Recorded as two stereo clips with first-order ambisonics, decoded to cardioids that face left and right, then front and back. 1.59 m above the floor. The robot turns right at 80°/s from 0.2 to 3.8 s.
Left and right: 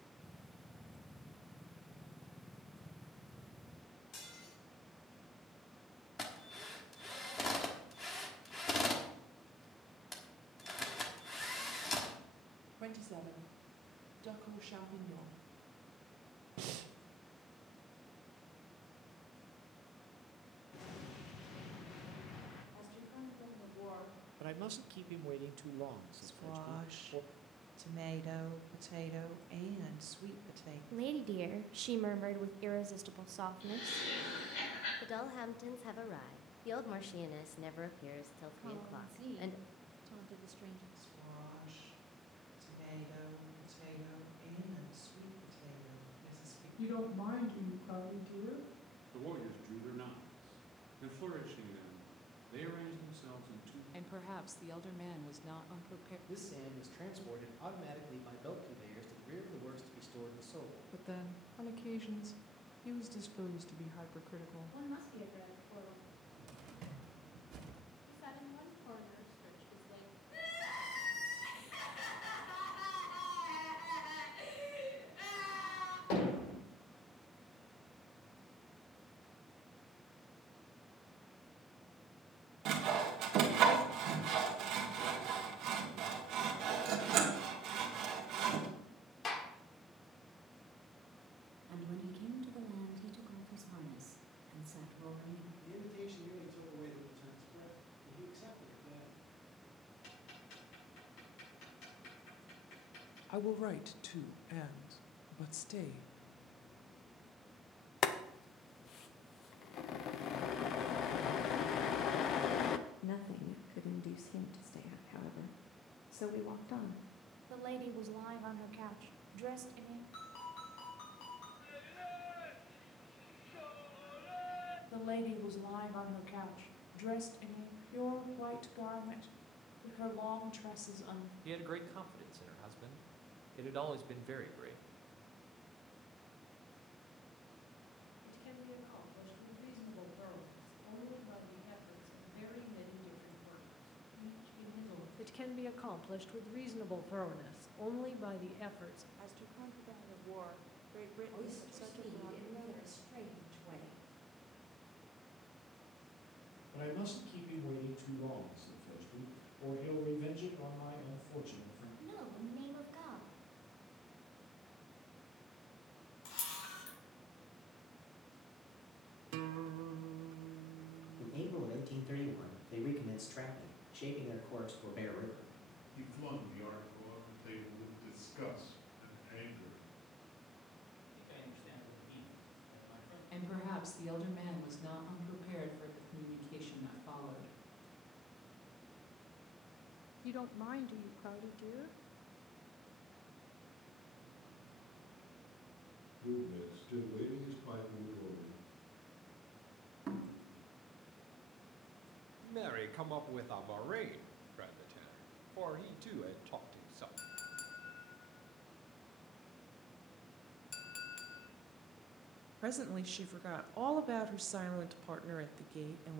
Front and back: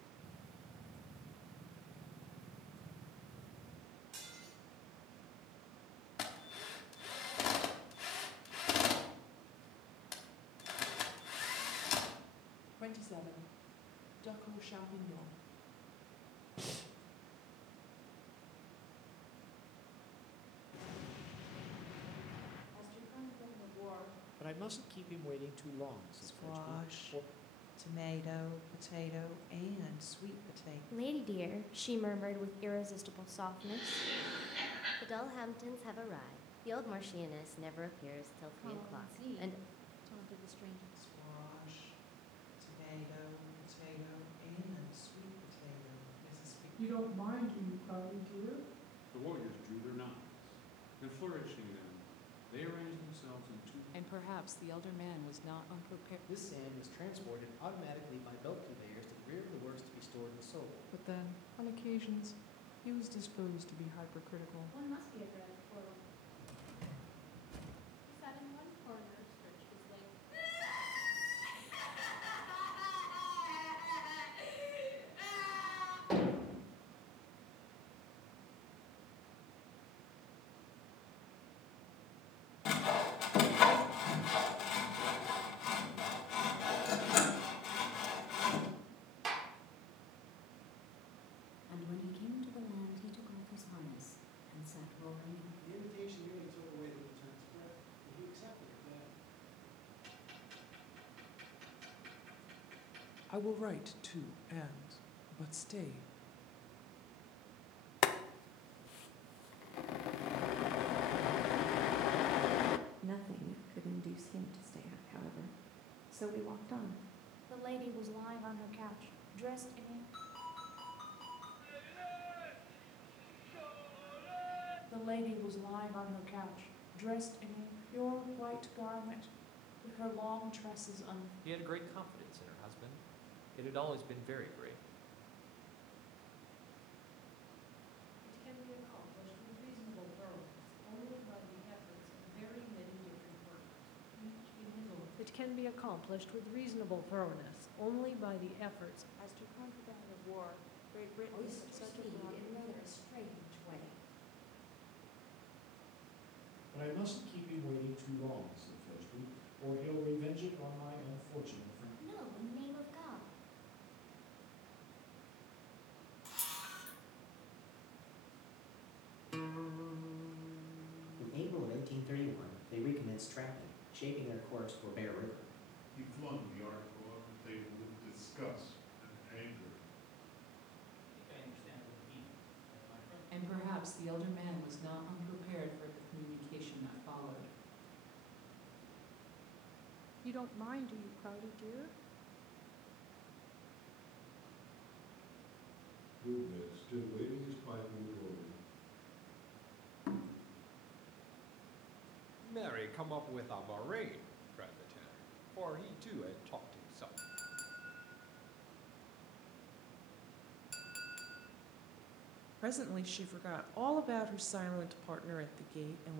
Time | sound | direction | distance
4.1 | dishes clattering | 135° left | 3.5 m
6.2 | a drill | 25° left | 1.4 m
12.8 | a woman speaking | 50° right | 1.6 m
16.6 | breathing | 100° right | 0.8 m
20.7 | an explosion | 35° left | 1.5 m
22.7 | a woman speaking | 60° left | 4.5 m
24.4 | a man speaking | 85° right | 0.6 m
26.2 | a woman speaking | 50° right | 0.9 m
30.9 | a woman speaking | 80° right | 0.6 m
33.6 | laughter | 105° left | 5 m
35.0 | a woman speaking | 70° left | 0.6 m
38.6 | a woman speaking | 145° right | 1.1 m
41.0 | a woman speaking | 15° right | 3 m
46.8 | a woman speaking | 110° left | 2.5 m
49.1 | a man speaking | 35° right | 1.9 m
53.9 | a woman speaking | 5° left | 0.6 m
56.3 | a man speaking | straight ahead | 1.9 m
60.9 | a woman speaking | 10° left | 0.8 m
64.7 | a woman speaking | 120° left | 7 m
66.0 | a cupboard door | 145° right | 1.9 m
68.1 | a woman speaking | 40° left | 1.9 m
70.3 | crying | 40° left | 4 m
76.1 | hammering | 110° left | 6.5 m
82.7 | sawing | 45° right | 1.7 m
89.2 | a gunshot | 140° left | 1.4 m
91.7 | a woman speaking | 40° right | 2.0 m
95.6 | a man speaking | 170° left | 4 m
100.0 | ticking | 125° left | 6.5 m
103.3 | a woman speaking | 70° left | 0.6 m
108.0 | boiling | 40° left | 0.6 m
113.0 | a woman speaking | 115° left | 0.7 m
117.5 | a woman speaking | 125° right | 1.1 m
120.1 | a ringtone | 90° left | 6.5 m
121.6 | singing | 140° left | 0.7 m
124.9 | a woman speaking | 65° left | 1.6 m
131.4 | a man speaking | 150° right | 0.9 m
138.2 | a woman speaking | 95° left | 2.5 m
145.2 | a woman speaking | 10° left | 0.8 m
149.2 | a woman speaking | 35° right | 1.0 m
151.3 | a woman speaking | 15° right | 1.9 m
156.7 | a man speaking | 120° left | 6 m
162.0 | a woman speaking | 120° right | 2 m
166.2 | a camera shutter | 85° left | 4.5 m
169.3 | a guitar | 95° right | 0.7 m
171.2 | a man speaking | 35° left | 3 m
175.9 | a man speaking | 80° left | 5.5 m
181.2 | a man speaking | 110° left | 6.5 m
183.3 | a woman speaking | 155° left | 2.5 m
190.2 | a woman speaking | 110° left | 0.5 m
196.2 | a man speaking | 130° left | 7 m
200.1 | knocking | 30° right | 1.8 m
202.4 | a man speaking | 115° right | 0.9 m
207.2 | a clink | 105° left | 0.8 m
212.6 | a woman speaking | 140° right | 0.6 m